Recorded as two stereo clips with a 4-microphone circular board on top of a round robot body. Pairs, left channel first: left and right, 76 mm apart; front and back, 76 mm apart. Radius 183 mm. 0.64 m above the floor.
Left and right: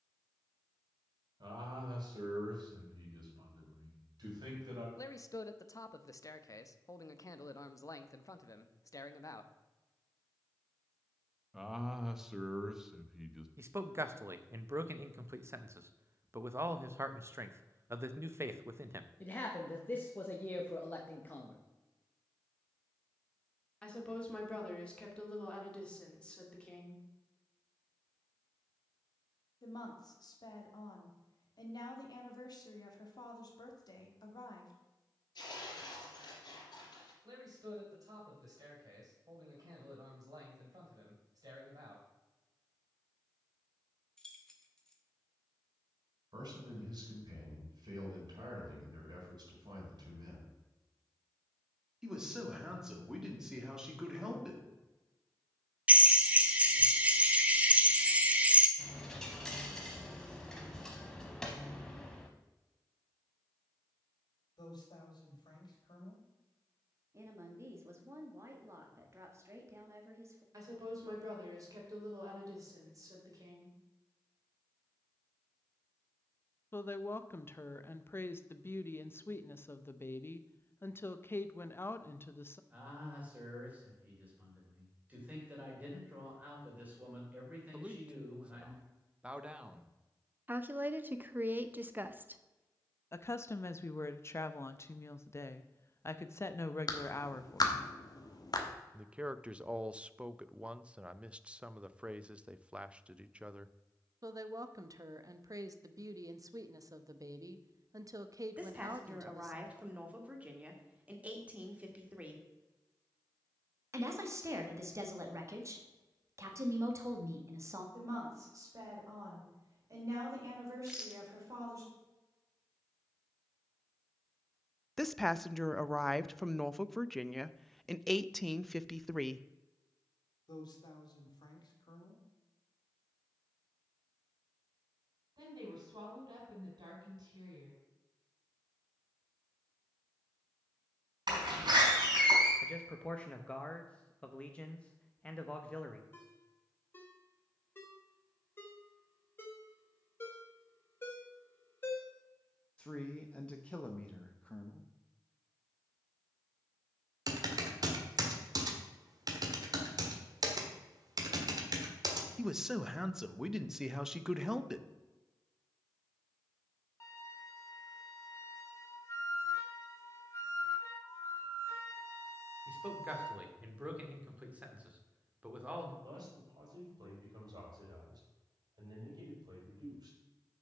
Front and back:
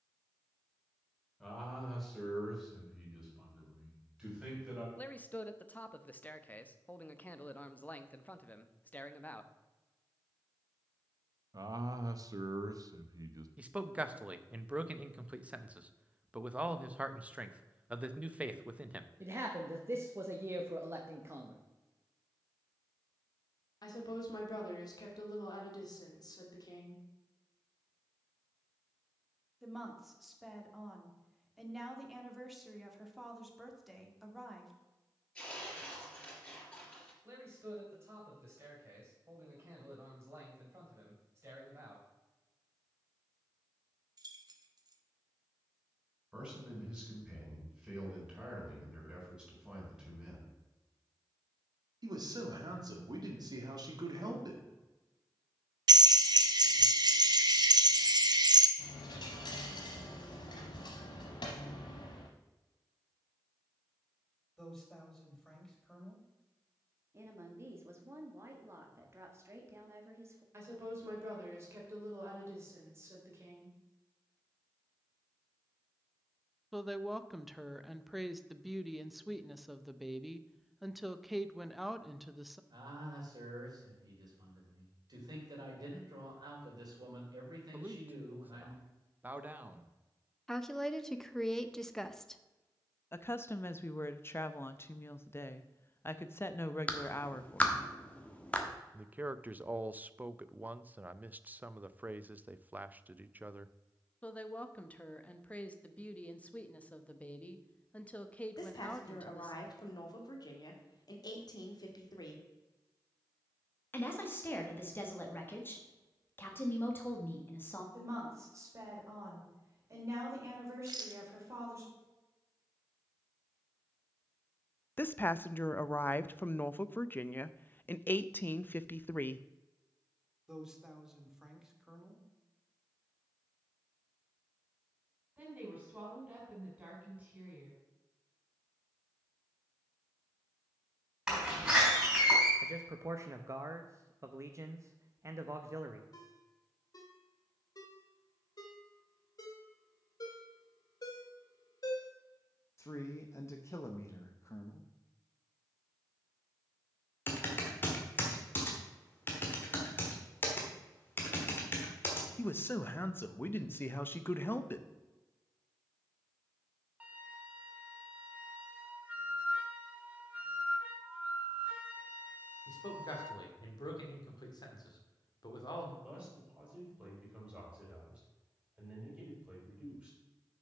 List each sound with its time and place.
1.4 s a man speaking: 85° right, 2.5 m; by 4.9 s 105° right, 4 m
5.0 s a man speaking: 65° left, 0.9 m
11.5 s a man speaking: 175° right, 1.0 m
13.6 s a man speaking: 120° right, 0.8 m
19.2 s a man speaking: 140° left, 1.2 m
23.8 s a woman speaking: 15° left, 2.5 m
29.6 s a woman speaking: 90° left, 2 m
35.4 s tearing paper: 75° left, 3 m
37.2 s a man speaking: 125° right, 4 m
44.2 s keys jangling: 170° left, 1.2 m
46.3 s a man speaking: 100° right, 4 m
52.0 s a man speaking: 170° right, 2 m
55.9 s a drill: 160° right, 0.6 m
58.8 s a dropped coin: 10° left, 0.7 m
64.6 s a man speaking: 85° left, 3.5 m
67.1 s a woman speaking: 135° right, 1.9 m
70.5 s a woman speaking: 125° right, 3 m
76.7 s a woman speaking: 90° left, 0.8 m
82.7 s a man speaking: 160° right, 3 m
87.7 s a man speaking: 150° right, 1.0 m
90.5 s a woman speaking: 80° right, 0.8 m
93.1 s a woman speaking: 50° left, 0.7 m
96.9 s a clap: 70° left, 1.4 m
98.9 s a man speaking: 145° right, 0.5 m
104.2 s a woman speaking: 70° right, 0.9 m
108.6 s a woman speaking: 20° right, 2 m
113.9 s a woman speaking: 55° right, 1.9 m
117.9 s a woman speaking: 135° right, 3.5 m
120.9 s a rattle: 170° right, 1.0 m
125.0 s a woman speaking: 5° left, 0.5 m
130.5 s a man speaking: 95° left, 1.9 m
135.4 s a woman speaking: 110° right, 4.5 m
141.3 s a door slam: 100° right, 4 m
142.6 s a man speaking: 155° left, 0.9 m
146.1 s a ringtone: 30° left, 2.0 m
152.8 s a man speaking: 20° left, 1.0 m
157.3 s typing on a keyboard: 65° right, 1.5 m
162.4 s a man speaking: 15° right, 0.9 m
167.0 s a flute: 115° left, 1.6 m
172.7 s a man speaking: 20° right, 2.0 m
176.0 s a man speaking: 105° right, 4 m